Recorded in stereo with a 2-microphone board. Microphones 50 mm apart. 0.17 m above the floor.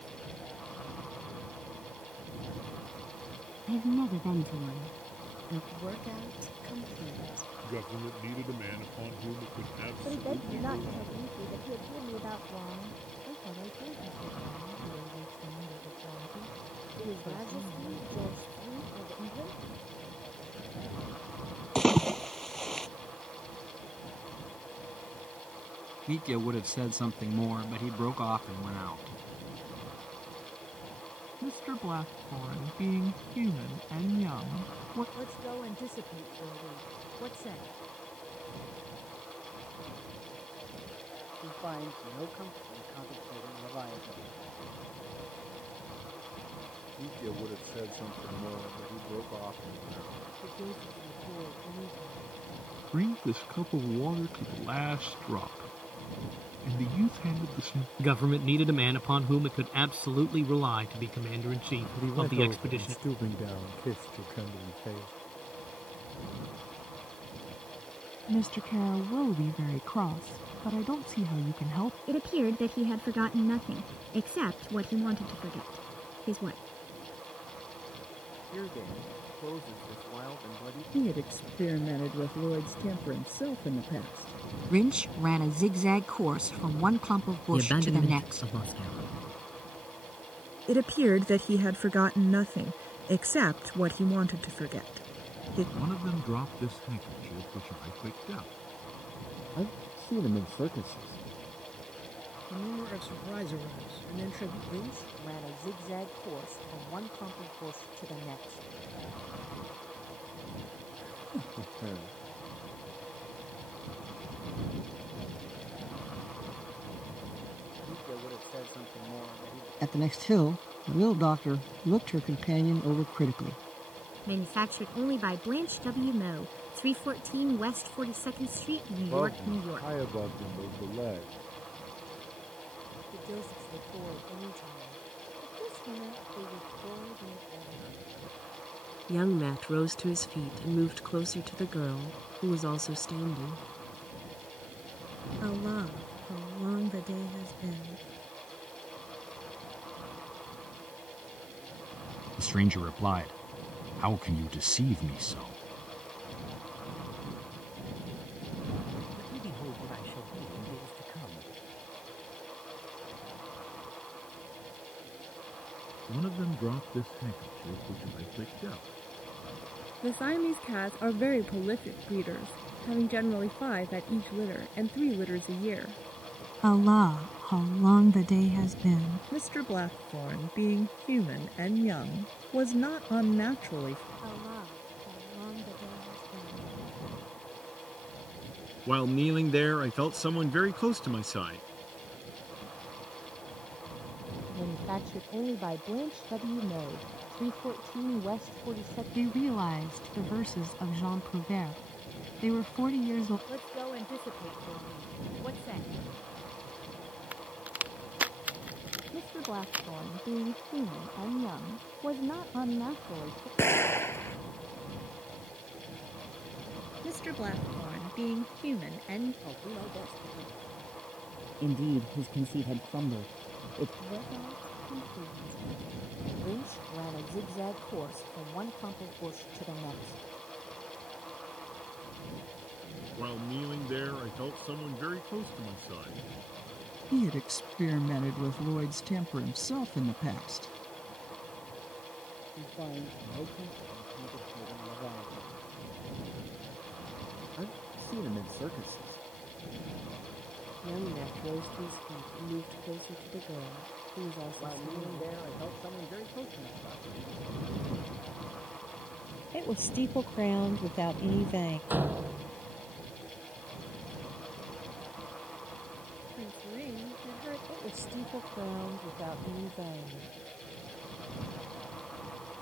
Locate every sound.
3.7 s a woman speaking: 25° right (ahead or behind); by 5.6 s 55° right (ahead or behind)
5.7 s a woman speaking: 25° right (ahead or behind)
7.6 s a man speaking: 60° right (ahead or behind)
10.1 s a woman speaking: 60° right (ahead or behind)
12.5 s a woman speaking: centre (ahead or behind)
17.0 s a woman speaking: 40° right (ahead or behind)
21.8 s a splash: 10° left (ahead or behind)
26.1 s a man speaking: 25° right (ahead or behind)
31.4 s a woman speaking: 30° right (ahead or behind)
35.1 s a woman speaking: 50° left (ahead or behind)
41.4 s a man speaking: 20° right (ahead or behind)
47.0 s a man speaking: 35° right (ahead or behind)
50.4 s a woman speaking: 40° left (ahead or behind)
52.9 s a man speaking: 25° right (ahead or behind)
58.0 s a man speaking: 30° right (ahead or behind)
62.0 s a man speaking: 60° left (ahead or behind)
68.3 s a woman speaking: 25° left (ahead or behind)
72.1 s a woman speaking: 25° right (ahead or behind)
78.5 s a man speaking: 55° left (ahead or behind)
80.9 s a woman speaking: 50° left (ahead or behind)
84.7 s a woman speaking: 20° right (ahead or behind)
87.5 s a man speaking: 35° left (ahead or behind)
90.7 s a woman speaking: 55° right (ahead or behind)
95.8 s a man speaking: 5° left (ahead or behind)
99.6 s a man speaking: 60° left (ahead or behind)
102.5 s a man speaking: 5° right (ahead or behind)
104.7 s a woman speaking: 45° left (ahead or behind)
111.0 s laughter: 15° right (ahead or behind)
117.9 s a man speaking: 35° left (ahead or behind)
119.8 s a man speaking: 10° left (ahead or behind)
124.3 s a woman speaking: 50° right (ahead or behind)
129.0 s a man speaking: 20° right (ahead or behind)
133.1 s a woman speaking: 70° right (ahead or behind)
139.1 s a woman speaking: 15° left (ahead or behind)
145.4 s a woman speaking: 55° right (ahead or behind)
152.4 s a man speaking: 20° right (ahead or behind)
159.2 s a man speaking: 50° left (ahead or behind)
166.1 s a man speaking: 25° left (ahead or behind)
170.0 s a woman speaking: 40° left (ahead or behind)
176.6 s a woman speaking: centre (ahead or behind)
179.3 s a woman speaking: 65° left (ahead or behind)
184.2 s a woman speaking: 45° right (ahead or behind)
188.9 s a man speaking: 5° right (ahead or behind)
194.6 s a woman speaking: 20° right (ahead or behind)
199.2 s a woman speaking: 25° left (ahead or behind)
203.5 s a woman speaking: 30° left (ahead or behind)
207.3 s a crack: 35° right (ahead or behind)
209.1 s a woman speaking: 10° right (ahead or behind)
213.6 s an explosion: 60° left (ahead or behind)
217.0 s a woman speaking: 5° right (ahead or behind)
219.4 s a woman speaking: 45° left (ahead or behind)
221.6 s a man speaking: 50° right (ahead or behind)
224.0 s a woman speaking: 35° right (ahead or behind)
226.4 s a woman speaking: 60° left (ahead or behind)
233.2 s a man speaking: 40° right (ahead or behind)
237.1 s a woman speaking: 10° left (ahead or behind)
242.6 s a man speaking: 60° left (ahead or behind)
247.6 s a man speaking: 55° right (ahead or behind)
250.8 s a woman speaking: 35° right (ahead or behind)
254.6 s a man speaking: 25° left (ahead or behind)
259.5 s a woman speaking: 50° left (ahead or behind)
261.9 s a door slam: 40° right (ahead or behind)
266.4 s a woman speaking: 30° right (ahead or behind)
267.7 s a woman speaking: 65° right (ahead or behind)